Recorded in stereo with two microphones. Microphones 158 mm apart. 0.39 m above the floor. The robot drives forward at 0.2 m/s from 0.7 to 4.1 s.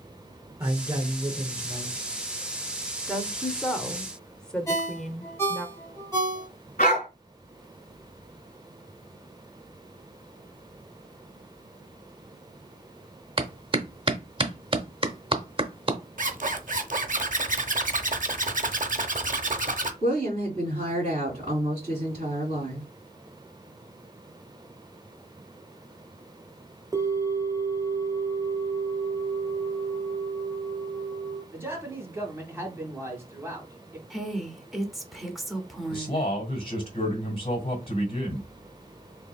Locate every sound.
0.6 s a man speaking: 15° right (ahead or behind), 0.9 m
3.1 s a woman speaking: 5° left (ahead or behind), 0.8 m
4.7 s a ringtone: 15° left (ahead or behind), 1.2 m
6.8 s a dog barking: 55° left (ahead or behind), 1.5 m
13.4 s a clap: 35° right (ahead or behind), 0.8 m
16.2 s a zipper: 55° right (ahead or behind), 0.7 m
20.0 s a woman speaking: 50° right (ahead or behind), 2.5 m
26.9 s a bell: 25° right (ahead or behind), 0.7 m
31.5 s a man speaking: 15° right (ahead or behind), 2 m
34.1 s a woman speaking: centre (ahead or behind), 0.9 m
35.9 s a man speaking: 30° left (ahead or behind), 1.7 m